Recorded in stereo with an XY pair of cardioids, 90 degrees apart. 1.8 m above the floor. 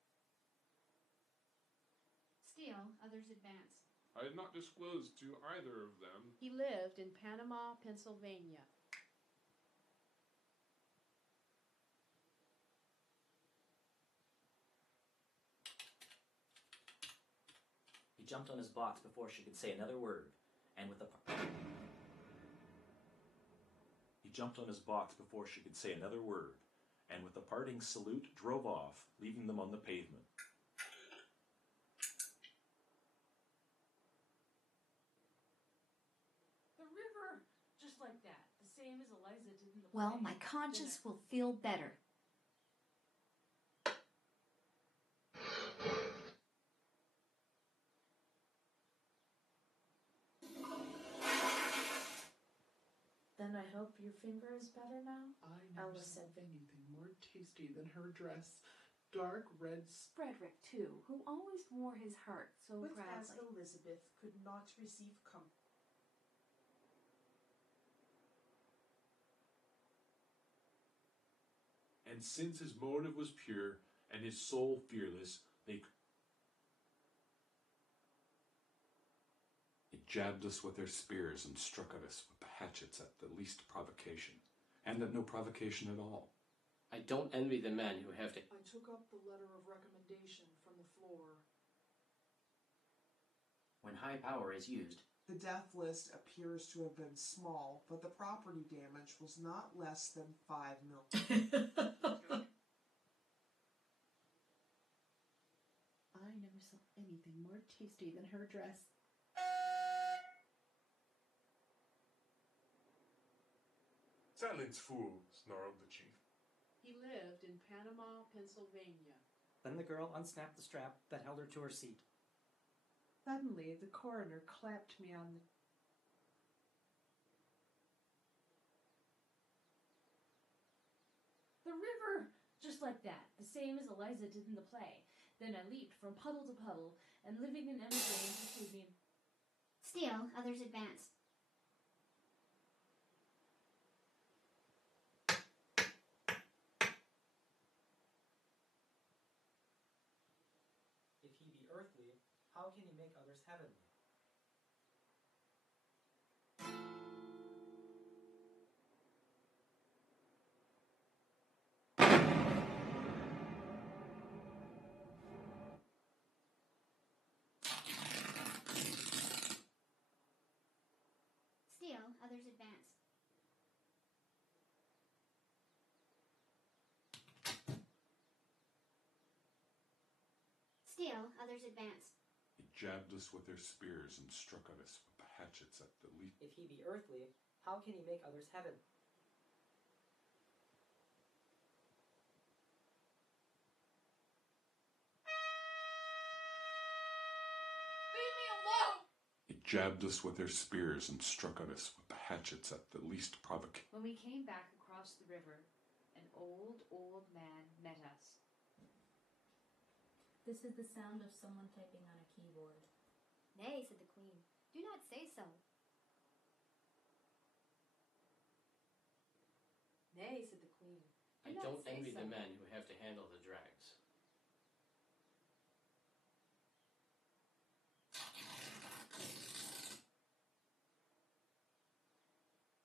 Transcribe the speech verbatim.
Still, others advanced. I had not disclosed to either of them. He lived in Panama, Pennsylvania. He jumped on his box before she could say another word, and with a He jumped on his box before she could say another word, and with a parting salute drove off, leaving them on the pavement. The river, just like that, the same as Eliza did in the Well, play. My conscience will feel better. Then I hope your finger is better now? I never saw anything more tasty than her dress. Dark red... Frederick, too, who always wore his heart so With proudly. As Elizabeth could not receive comfort. And since his motive was pure, and his soul fearless, they... They jabbed us with their spears and struck at us with the hatchets at the least provocation, and at no provocation at all. I don't envy the men who have to... I took up the letter of recommendation from the floor. When high power is used... The death list appears to have been small, but the property damage was not less than five million. I never saw anything more tasty than her dress. Silence, fool, snarled the chief. He lived in Panama, Pennsylvania. Then the girl unsnapped the strap that held her to her seat. Suddenly, the coroner clapped me on the... The river, just like that, the same as Eliza did in the play. Then I leaped from puddle to puddle, and living in everything pursued me. Still, others advanced. If he be earthly, how can he make others heavenly? Still, others advance. Still, others advanced. They jabbed us with their spears and struck at us with the hatchets at the least. If he be earthly, how can he make others heaven? Leave me alone! They jabbed us with their spears and struck at us with the hatchets at the least provocation. When we came back across the river, an old, old man met us. This is the sound of someone typing on a keyboard. Nay, said the queen. Do not say so. Nay, said the queen. Do I don't envy so. The men who have to handle the drags.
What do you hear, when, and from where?
2.4 s a woman speaking: 55° right, 1.1 m
4.2 s a man speaking: 30° right, 0.7 m
6.4 s a woman speaking: 30° right, 0.5 m
8.9 s a finger snap: 20° left, 0.9 m
15.7 s typing on a keyboard: 40° left, 0.6 m
18.2 s a man speaking: 35° left, 0.9 m
21.3 s an explosion: 30° right, 1.5 m
24.2 s a man speaking: 55° left, 0.6 m
30.4 s a camera shutter: 20° left, 0.9 m
36.8 s a woman speaking: 40° left, 1.0 m
39.9 s a woman speaking: 15° left, 0.6 m
43.9 s a clap: 30° right, 1.0 m
45.3 s breathing: 40° right, 1.5 m
50.4 s a toilet flushing: straight ahead, 0.9 m
53.4 s a woman speaking: 45° right, 1.1 m
55.4 s a woman speaking: 5° left, 1.2 m
60.2 s a woman speaking: 45° right, 0.8 m
62.8 s a woman speaking: 55° left, 0.9 m
72.1 s a man speaking: 10° left, 1.0 m
79.9 s a man speaking: 40° left, 0.7 m
86.9 s a man speaking: 5° left, 0.7 m
88.5 s a woman speaking: 25° right, 1.2 m
93.8 s a man speaking: 40° left, 1.1 m
95.3 s a woman speaking: 30° left, 1.5 m
101.1 s a giggle: 35° right, 0.9 m
106.1 s a woman speaking: 15° left, 0.7 m
109.4 s an alarm: 40° right, 1.2 m
114.4 s a man speaking: 15° left, 1.2 m
116.8 s a woman speaking: 5° left, 1.0 m
119.6 s a man speaking: 15° left, 0.7 m
123.3 s a woman speaking: 25° right, 0.7 m
131.7 s a woman speaking: 40° right, 0.7 m
137.9 s frying: 55° right, 0.9 m
139.8 s a woman speaking: 10° left, 0.7 m
145.3 s hammering: 5° left, 1.1 m
151.2 s a man speaking: 30° right, 1.5 m
156.6 s a guitar: 40° right, 0.6 m
162.0 s an explosion: 40° right, 0.6 m
167.6 s tearing paper: 60° right, 0.5 m
171.7 s a woman speaking: 20° left, 0.6 m
177.1 s tearing paper: 45° left, 0.5 m
180.9 s a woman speaking: 55° right, 0.9 m
182.6 s a man speaking: 60° left, 0.6 m
186.4 s a man speaking: 50° right, 1.0 m
195.2 s a trumpet: 30° left, 1.5 m
198.1 s a shout: 35° right, 1.3 m
199.5 s a man speaking: 40° right, 0.5 m
203.9 s a woman speaking: 60° left, 0.6 m
208.8 s typing on a keyboard: 40° right, 1.6 m
213.6 s a woman speaking: straight ahead, 0.8 m
220.1 s a woman speaking: 50° right, 1.3 m
221.4 s a man speaking: 40° left, 1.0 m
228.1 s tearing paper: 30° right, 1.5 m